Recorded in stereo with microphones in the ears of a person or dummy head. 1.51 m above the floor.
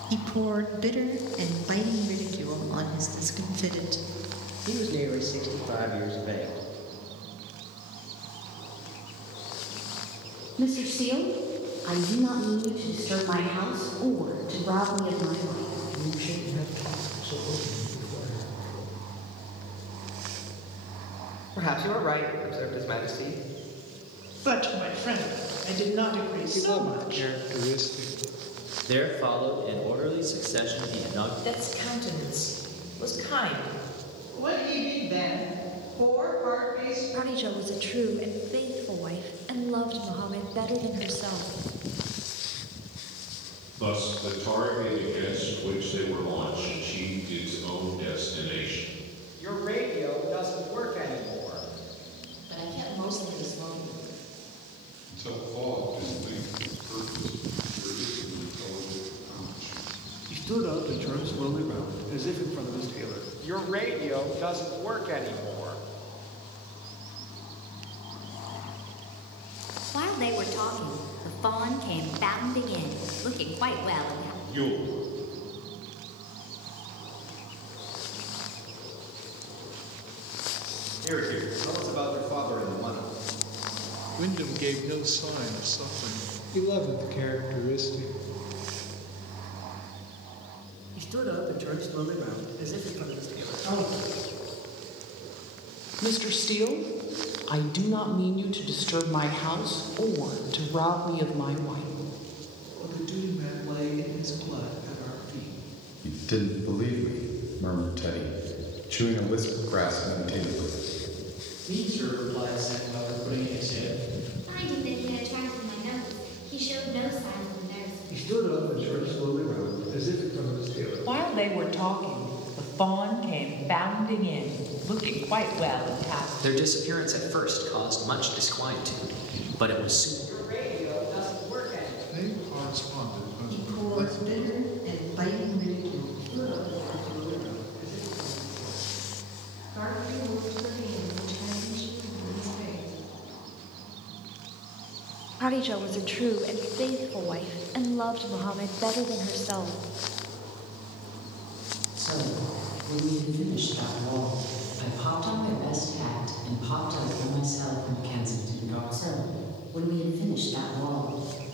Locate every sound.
0.1 s a woman speaking: 70° right (ahead or behind), 0.8 m
4.7 s a man speaking: 30° right (ahead or behind), 0.8 m
10.6 s a woman speaking: 15° right (ahead or behind), 0.8 m
15.9 s a man speaking: 20° left (ahead or behind), 1.2 m
21.6 s a man speaking: 25° left (ahead or behind), 1.0 m
24.4 s a woman speaking: 50° right (ahead or behind), 1.6 m
26.5 s a man speaking: 50° left (ahead or behind), 0.5 m
28.9 s a man speaking: 65° right (ahead or behind), 0.9 m
31.4 s a woman speaking: 30° left (ahead or behind), 1.2 m
34.4 s a woman speaking: 85° right, 1.3 m
37.1 s a woman speaking: 55° right (ahead or behind), 0.8 m
43.8 s a man speaking: 85° right, 1.7 m
49.4 s a man speaking: 10° left (ahead or behind), 2 m
52.5 s a woman speaking: 60° right (ahead or behind), 2 m
55.1 s a man speaking: 30° right (ahead or behind), 2.5 m
60.3 s a man speaking: 10° right (ahead or behind), 0.7 m
63.4 s a man speaking: 5° right (ahead or behind), 1.0 m
69.9 s a woman speaking: 60° left (ahead or behind), 0.6 m
74.4 s a man speaking: 30° right (ahead or behind), 1.1 m
81.0 s a man speaking: 55° right (ahead or behind), 1.8 m
84.2 s a man speaking: 45° right (ahead or behind), 0.5 m
86.5 s a man speaking: 50° left (ahead or behind), 0.6 m
91.0 s a man speaking: 75° right (ahead or behind), 1.1 m
93.6 s a man speaking: 80° right, 3 m
96.0 s a woman speaking: 25° left (ahead or behind), 0.8 m
102.8 s a woman speaking: 60° right (ahead or behind), 2 m
106.0 s a man speaking: 45° left (ahead or behind), 0.8 m
111.7 s a man speaking: 20° right (ahead or behind), 2.5 m
114.5 s a woman speaking: 40° right (ahead or behind), 3 m
118.1 s a man speaking: 15° right (ahead or behind), 1.7 m
121.1 s a woman speaking: 15° left (ahead or behind), 1.1 m
126.4 s a man speaking: 75° right (ahead or behind), 1.0 m
130.2 s a man speaking: centre (ahead or behind), 3 m
132.1 s a man speaking: 50° right (ahead or behind), 1.4 m
133.5 s a woman speaking: 60° right (ahead or behind), 2.5 m
136.1 s a man speaking: 15° right (ahead or behind), 2.5 m
139.7 s a woman speaking: 85° right, 3 m
145.4 s a woman speaking: 5° left (ahead or behind), 0.6 m
152.0 s a woman speaking: 60° right (ahead or behind), 2.5 m
158.9 s a woman speaking: 30° right (ahead or behind), 2.5 m